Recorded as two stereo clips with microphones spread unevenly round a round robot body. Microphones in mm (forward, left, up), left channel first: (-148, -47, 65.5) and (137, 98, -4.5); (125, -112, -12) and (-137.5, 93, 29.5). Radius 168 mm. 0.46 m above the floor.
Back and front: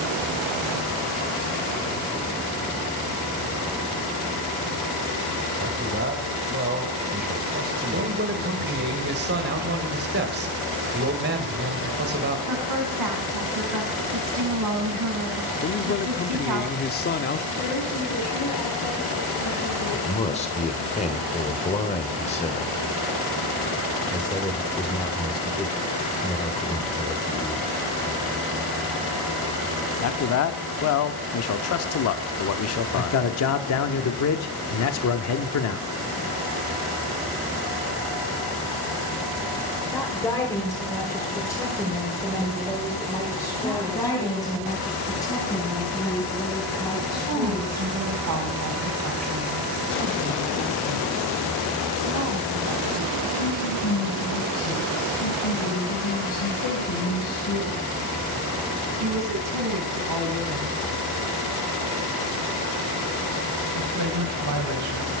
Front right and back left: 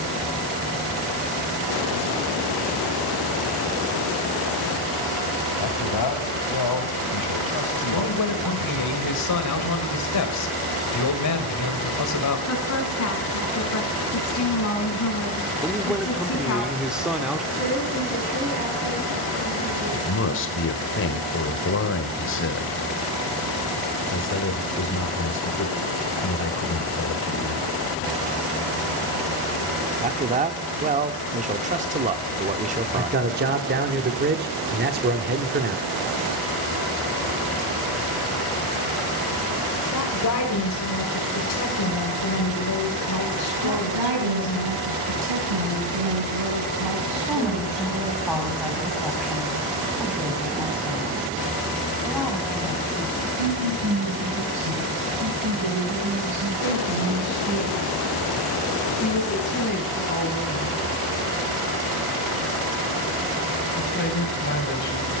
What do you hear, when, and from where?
5.6 s a man speaking: 30° right, 2 m
7.9 s a man speaking: 20° right, 2 m
12.5 s a woman speaking: 10° left, 4 m
15.6 s a man speaking: 115° right, 0.7 m
17.6 s a woman speaking: 160° right, 4.5 m
19.9 s a man speaking: 80° right, 1.5 m
24.1 s a man speaking: 70° right, 1.5 m
30.0 s a man speaking: 160° right, 0.8 m
32.9 s a man speaking: 165° right, 1.0 m
39.9 s a woman speaking: 65° right, 2.5 m
43.6 s a woman speaking: 125° left, 3.5 m
47.1 s a woman speaking: 50° left, 3.5 m
53.4 s a woman speaking: straight behind, 3.5 m
59.0 s a woman speaking: 30° left, 3.5 m
63.8 s a man speaking: 20° left, 3 m